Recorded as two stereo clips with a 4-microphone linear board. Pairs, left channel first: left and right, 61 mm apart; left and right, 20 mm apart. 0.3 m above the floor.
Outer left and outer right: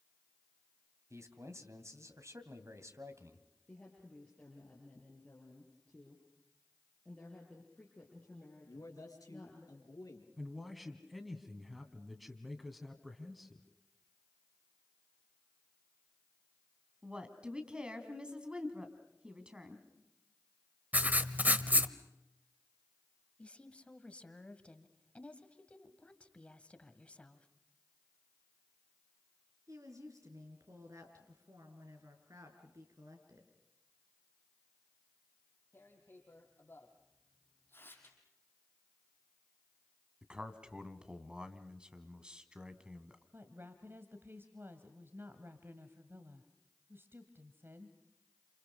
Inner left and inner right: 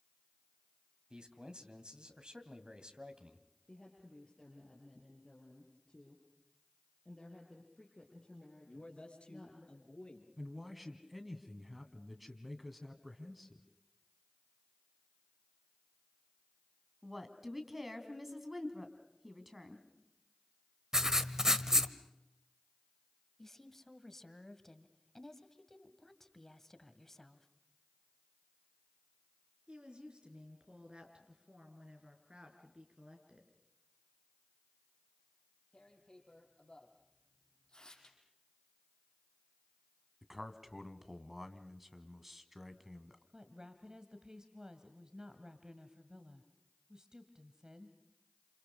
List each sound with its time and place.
1.1 s a man speaking: 55° right (ahead or behind), 2 m
3.7 s a woman speaking: 20° left (ahead or behind), 5 m
8.7 s a man speaking: 75° left (ahead or behind), 5 m
10.4 s a man speaking: centre (ahead or behind), 2.0 m
17.0 s a woman speaking: 15° right (ahead or behind), 3 m
20.9 s writing: 30° right (ahead or behind), 1.0 m
23.4 s a woman speaking: 20° left (ahead or behind), 1.8 m
29.7 s a woman speaking: 60° right (ahead or behind), 4.5 m
35.7 s tearing paper: 35° left (ahead or behind), 4.5 m
40.2 s a man speaking: 15° right (ahead or behind), 1.8 m
43.3 s a woman speaking: 40° right (ahead or behind), 1.6 m